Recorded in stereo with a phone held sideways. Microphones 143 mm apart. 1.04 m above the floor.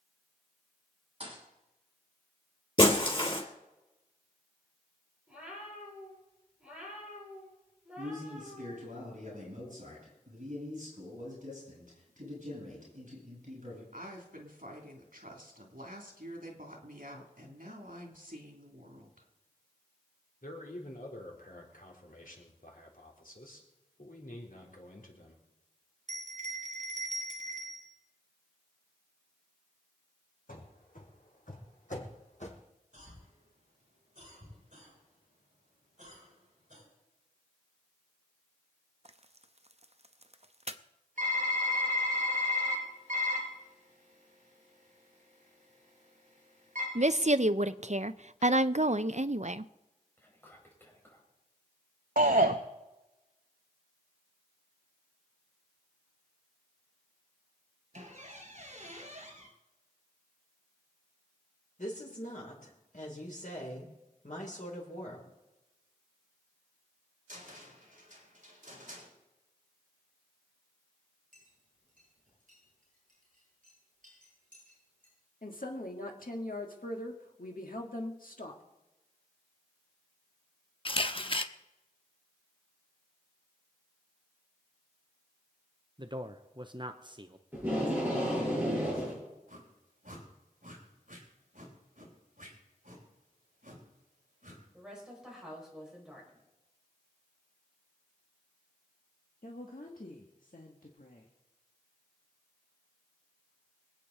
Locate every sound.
1.2 s a thud: 45° right (ahead or behind), 3.5 m
2.8 s breaking glass: 35° left (ahead or behind), 3 m
5.3 s a cat meowing: 10° right (ahead or behind), 8.5 m
8.0 s a man speaking: 65° right (ahead or behind), 9 m
13.9 s a woman speaking: 80° right, 3 m
20.4 s a man speaking: 75° left (ahead or behind), 3.5 m
26.1 s a bell: 60° right (ahead or behind), 3 m
30.5 s running footsteps: 75° left (ahead or behind), 4 m; by 32.6 s 50° left (ahead or behind), 2.5 m
32.9 s a cough: 55° right (ahead or behind), 10 m
39.0 s frying: 50° right (ahead or behind), 0.7 m
41.2 s typing on a keyboard: 60° right (ahead or behind), 6 m
47.0 s a woman speaking: 55° right (ahead or behind), 0.5 m
50.2 s whispering: 15° left (ahead or behind), 5 m
52.2 s a shout: 75° right (ahead or behind), 0.8 m
57.9 s a squeak: 55° right (ahead or behind), 2.5 m
61.8 s a woman speaking: 65° left (ahead or behind), 3 m
67.3 s a cupboard door: 60° right (ahead or behind), 3.5 m
71.3 s a clink: 65° right (ahead or behind), 10 m
75.4 s a woman speaking: 80° left, 1.9 m
80.8 s a camera shutter: 35° left (ahead or behind), 0.8 m
86.0 s a man speaking: 35° right (ahead or behind), 0.8 m
87.5 s tape being pulled: 15° right (ahead or behind), 8.5 m
89.5 s a whoosh: 65° right (ahead or behind), 3 m
94.7 s a woman speaking: 5° right (ahead or behind), 5.5 m
99.4 s a woman speaking: 70° left (ahead or behind), 1.5 m